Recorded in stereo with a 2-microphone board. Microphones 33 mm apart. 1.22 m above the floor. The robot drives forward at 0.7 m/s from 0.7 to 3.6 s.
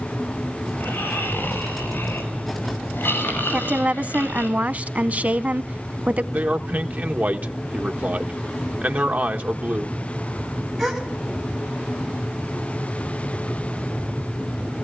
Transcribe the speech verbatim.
Captain Levison unwashed, unshaven, with a... They are pink and white, he replied, and their eyes are blue.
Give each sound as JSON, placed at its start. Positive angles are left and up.
{"t": 0.7, "sound": "snoring", "side_deg": 85, "distance_m": 5.5}
{"t": 3.5, "sound": "a woman speaking", "side_deg": -40, "distance_m": 0.7}
{"t": 6.3, "sound": "a man speaking", "side_deg": -55, "distance_m": 1.2}
{"t": 10.8, "sound": "a gasp", "side_deg": -15, "distance_m": 4.5}